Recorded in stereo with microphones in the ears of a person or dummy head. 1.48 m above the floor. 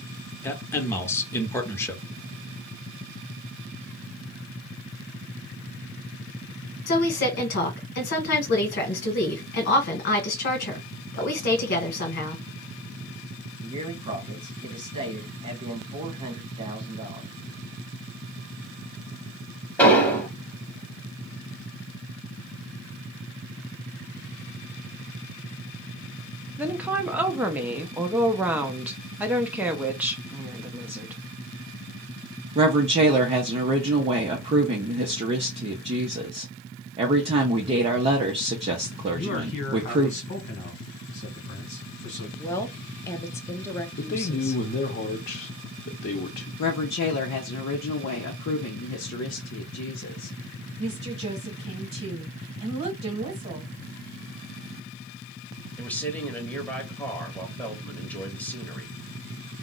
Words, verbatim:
Cat and mouse in partnership. So we sit and talk, and sometimes Liddy threatens to leave, and often I discharge her, but we stay together somehow. Yearly profits, it is stated, have been four hundred thousand dollars. Then climb over me, or go around. I don't care which. I'm the lizard. Reverend Shaler has an original way of proving the historicity of Jesus. Every time we date our letters, suggests the clergyman, we prove spoken of, said the prince. For so well, and it's indirect but uses. They knew in their hearts that they were too. Reverend Shaler has an original way of proving the historicity of Jesus. Mister Joseph came too, and looked and whistled. They were sitting in a nearby car while Feldman enjoyed the scenery.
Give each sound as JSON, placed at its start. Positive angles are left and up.
{"t": 0.4, "sound": "a man speaking", "side_deg": 15, "distance_m": 0.7}
{"t": 6.9, "sound": "a woman speaking", "side_deg": 50, "distance_m": 1.2}
{"t": 13.6, "sound": "a man speaking", "side_deg": -30, "distance_m": 1.3}
{"t": 19.8, "sound": "an explosion", "side_deg": 10, "distance_m": 0.9}
{"t": 26.6, "sound": "a woman speaking", "side_deg": -10, "distance_m": 0.5}
{"t": 32.5, "sound": "a woman speaking", "side_deg": -30, "distance_m": 0.5}
{"t": 39.1, "sound": "a man speaking", "side_deg": 40, "distance_m": 1.3}
{"t": 42.4, "sound": "a woman speaking", "side_deg": 15, "distance_m": 0.6}
{"t": 44.0, "sound": "a man speaking", "side_deg": 45, "distance_m": 0.7}
{"t": 46.6, "sound": "a woman speaking", "side_deg": 55, "distance_m": 0.6}
{"t": 50.8, "sound": "a woman speaking", "side_deg": -30, "distance_m": 1.2}
{"t": 55.8, "sound": "a man speaking", "side_deg": 10, "distance_m": 0.9}